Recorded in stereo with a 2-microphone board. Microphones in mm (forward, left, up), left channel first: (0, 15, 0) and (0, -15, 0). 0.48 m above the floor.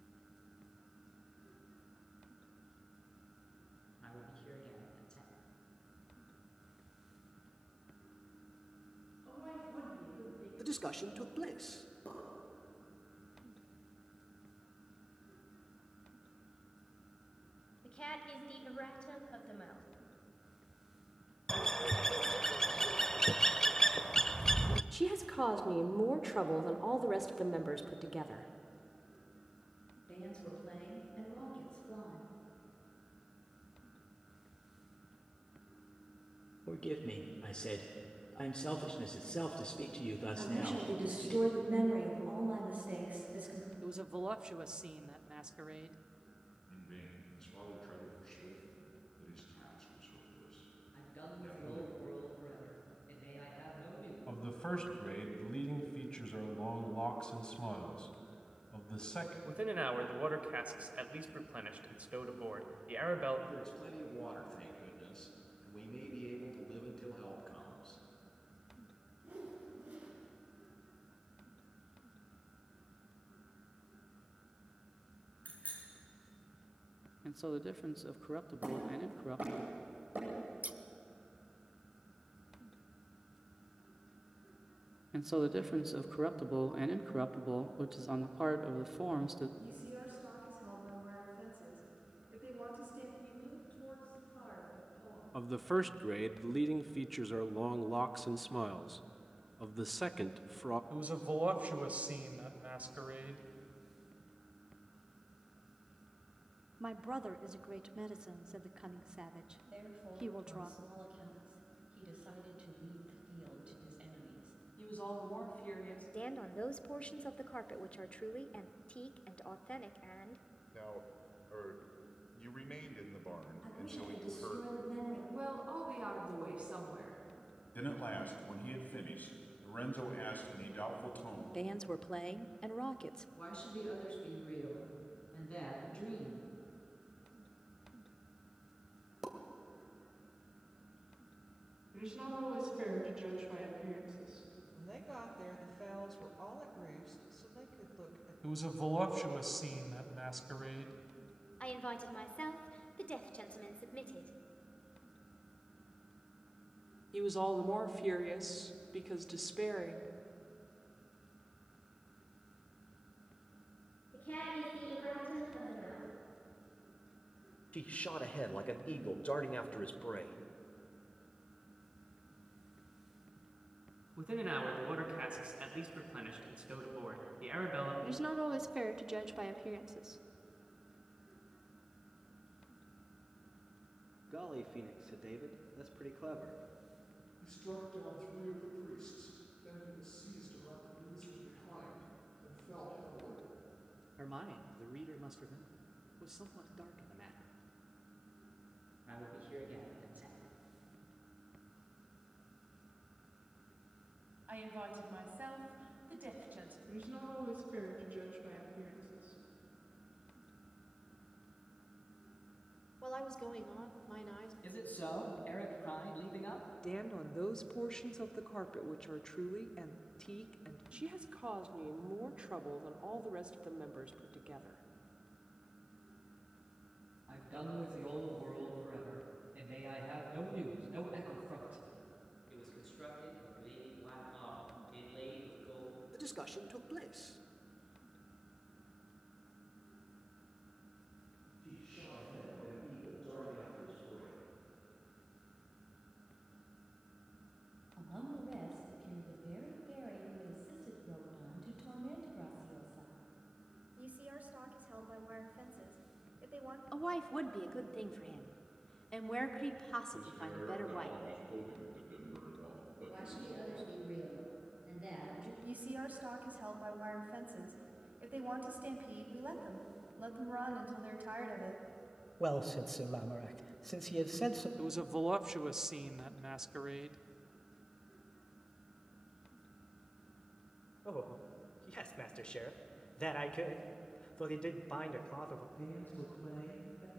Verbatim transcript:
I will be here again at ten. The discussion took place. The cat is the erratum of the mouth. She has caused me more trouble than all the rest of the members put together. Bands were playing and rockets flying. Forgive me, I said. I am selfishness itself to speak to you thus now. I wish I could destroy the memory of all my mistakes. It was a voluptuous scene, that masquerade. In vain, his father tried to persuade him that his task was hopeless. I'm done with the old world forever, and may I have no new. Of the first grade, the leading features are long locks and smiles. Of the second... Within an hour, the water casks at least replenished and stowed aboard. The Arabella... There's plenty of water, thank goodness, and we may be able to live until help comes. And so the difference of corruptible and incorruptible. And so the difference of corruptible and incorruptible, which is on the part of the forms to... You see our stock is held on wire fences. If they want to stay, we move towards the fire. Of the first grade, the leading features are long locks and smiles. Of the second, fraught... It was a voluptuous scene, that masquerade. My brother is a great medicine, said the cunning savage. Therefore, he will draw. Small accounts, he decided to leave the field to his enemies. He was all the more furious. Stand on those portions of the carpet which are truly antique and authentic, and... Now, er, you remained in the barn until you heard... Well, I'll be out of the way somewhere. Then at last, when he had finished, Lorenzo asked in a doubtful tone... Bands were playing, and rockets. Why should the others be real, and that a dream? It is not always fair to judge by appearances. When they got there, the fowls were all at roost, so they could look at... It was a voluptuous scene, that masquerade. I invited myself. The deaf gentleman submitted. He was all the more furious, because despairing. The cat is the erratum of the mouth. She shot ahead like an eagle darting after his prey. Within an hour, the water casks at least replenished and stowed aboard. The Arabella... It is not always fair to judge by appearances. Golly, Phoenix, said David. That's pretty clever. He struck down three of the priests, then he was seized and left the losers behind, and fell heavily. Her mind, the reader must remember, was somewhat dark in the matter. I will be here again at ten. I invited myself, the deaf gentleman. It is not always fair to judge by appearances. While I was going on, mine eyes... Is it so? Eric cried, leaping up. Damned on those portions of the carpet which are truly antique, and she has caused me more trouble than all the rest of the members put together. I've done with the old world forever, and may I have no news, no echo from it. It was constructed of Lady Black marble, inlaid with gold. The discussion took place. She shot him and he was darting after his prey. Among the rest appeared the very fairy who had assisted Rodan to torment Graciosa. You see, our stock is held by wire fences. If they want... A wife would be a good thing for him. And where could he possibly find a better wife? Why should the others be real? And that, you see, our stock is held by wire fences. If they want to stampede, we let them. Let them run until they're tired of it. Well, said Sir Lamorak, since he has said so... It was a voluptuous scene, that masquerade. Oh, yes, Master Sheriff. That I could. Though they did bind a cloth over hands with clay.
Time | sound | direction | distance
4.0 | a man speaking | 20° left (ahead or behind) | 4.5 m
9.2 | a woman speaking | centre (ahead or behind) | 8.5 m
10.6 | a man speaking | 10° left (ahead or behind) | 1.3 m
12.1 | a pop | 50° left (ahead or behind) | 10 m
17.8 | a woman speaking | 35° left (ahead or behind) | 2.5 m
21.5 | a bird | 15° left (ahead or behind) | 0.5 m
24.9 | a woman speaking | centre (ahead or behind) | 1.1 m
30.1 | a woman speaking | 30° left (ahead or behind) | 8 m
36.7 | a man speaking | 35° left (ahead or behind) | 1.6 m
40.4 | a woman speaking | 55° right (ahead or behind) | 7.5 m
43.8 | a man speaking | 25° right (ahead or behind) | 0.7 m
46.7 | a man speaking | 15° left (ahead or behind) | 4.5 m
50.9 | a man speaking | 65° left (ahead or behind) | 9.5 m
54.3 | a man speaking | 30° left (ahead or behind) | 3 m
59.5 | a man speaking | 45° right (ahead or behind) | 1.9 m
63.5 | a man speaking | 15° left (ahead or behind) | 5 m
69.2 | a whoosh | 80° right | 5.5 m
75.5 | a bicycle bell | 55° left (ahead or behind) | 4 m
77.2 | a man speaking | centre (ahead or behind) | 0.7 m
78.6 | hammering | 70° right (ahead or behind) | 9 m
80.6 | scissors | 60° right (ahead or behind) | 0.9 m
85.1 | a man speaking | 10° right (ahead or behind) | 1.1 m
89.6 | a woman speaking | 80° right | 6 m
93.2 | a woman speaking | 45° left (ahead or behind) | 7.5 m
95.3 | a man speaking | 5° left (ahead or behind) | 0.7 m
100.9 | a man speaking | 50° right (ahead or behind) | 1.9 m
106.8 | a woman speaking | 25° right (ahead or behind) | 0.8 m
109.7 | a woman speaking | 40° right (ahead or behind) | 3 m
114.8 | a woman speaking | 50° left (ahead or behind) | 4 m
116.1 | a woman speaking | 45° left (ahead or behind) | 1.0 m
120.7 | a man speaking | 30° left (ahead or behind) | 2 m
123.6 | a woman speaking | 10° left (ahead or behind) | 6.5 m
125.3 | a woman speaking | 40° right (ahead or behind) | 4.5 m
127.8 | a man speaking | 70° left (ahead or behind) | 3 m
131.5 | a woman speaking | 30° left (ahead or behind) | 0.8 m
133.4 | a woman speaking | 35° left (ahead or behind) | 5.5 m
139.2 | a pop | 10° right (ahead or behind) | 2 m
141.9 | a woman speaking | 20° right (ahead or behind) | 4 m
144.7 | a woman speaking | centre (ahead or behind) | 2.5 m
148.4 | a man speaking | 5° left (ahead or behind) | 2.5 m
151.6 | a woman speaking | 45° left (ahead or behind) | 1.7 m
157.1 | a woman speaking | centre (ahead or behind) | 1.5 m
164.1 | a woman speaking | 70° left (ahead or behind) | 7.5 m
167.7 | a man speaking | 50° left (ahead or behind) | 1.6 m
174.2 | a man speaking | 40° right (ahead or behind) | 4 m
178.0 | a woman speaking | 15° right (ahead or behind) | 1.2 m
184.3 | a man speaking | 20° right (ahead or behind) | 1.3 m
187.4 | a woman speaking | 20° left (ahead or behind) | 8.5 m
194.2 | a man speaking | 15° right (ahead or behind) | 1.2 m
199.1 | a man speaking | 60° right (ahead or behind) | 7.5 m
204.5 | a woman speaking | 70° right (ahead or behind) | 3.5 m
206.9 | a woman speaking | 70° right (ahead or behind) | 6 m
213.0 | a woman speaking | 25° left (ahead or behind) | 1.9 m
214.6 | a man speaking | 65° left (ahead or behind) | 4 m
216.8 | a woman speaking | 25° left (ahead or behind) | 1.0 m
220.9 | a woman speaking | 35° right (ahead or behind) | 1.3 m
227.3 | a man speaking | 70° right (ahead or behind) | 4 m
232.5 | a man speaking | 10° left (ahead or behind) | 7 m
236.1 | a man speaking | centre (ahead or behind) | 1.3 m
241.6 | a man speaking | 15° left (ahead or behind) | 8.5 m
248.0 | a woman speaking | 10° right (ahead or behind) | 3 m
254.0 | a woman speaking | 55° right (ahead or behind) | 2.5 m
256.9 | a woman speaking | 25° left (ahead or behind) | 1.3 m
260.1 | a man speaking | 65° right (ahead or behind) | 8 m
263.1 | a woman speaking | 35° right (ahead or behind) | 9 m
265.6 | a woman speaking | 65° right (ahead or behind) | 3 m
272.4 | a man speaking | 10° left (ahead or behind) | 1.8 m
274.8 | a man speaking | 15° right (ahead or behind) | 0.7 m
281.1 | a man speaking | 35° left (ahead or behind) | 1.7 m
285.8 | a woman speaking | 75° left (ahead or behind) | 4.5 m